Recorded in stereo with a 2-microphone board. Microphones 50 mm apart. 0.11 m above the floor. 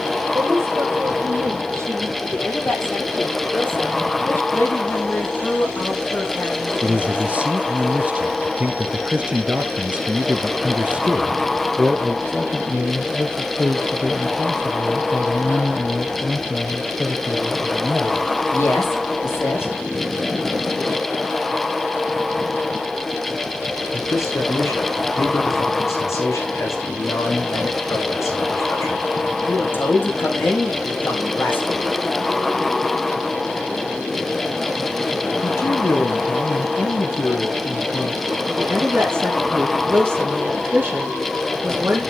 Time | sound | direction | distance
0.3 | a woman speaking | 60° right (ahead or behind) | 3 m
2.2 | a woman speaking | 45° left (ahead or behind) | 3 m
4.5 | a woman speaking | 45° left (ahead or behind) | 5.5 m
6.8 | a man speaking | 30° right (ahead or behind) | 1.4 m
12.3 | a man speaking | 20° left (ahead or behind) | 2 m
18.5 | a man speaking | 55° left (ahead or behind) | 5 m
23.9 | a man speaking | 75° left (ahead or behind) | 6 m
29.5 | a man speaking | 40° left (ahead or behind) | 5.5 m
35.4 | a man speaking | 60° left (ahead or behind) | 2.5 m
38.5 | a woman speaking | 40° right (ahead or behind) | 3.5 m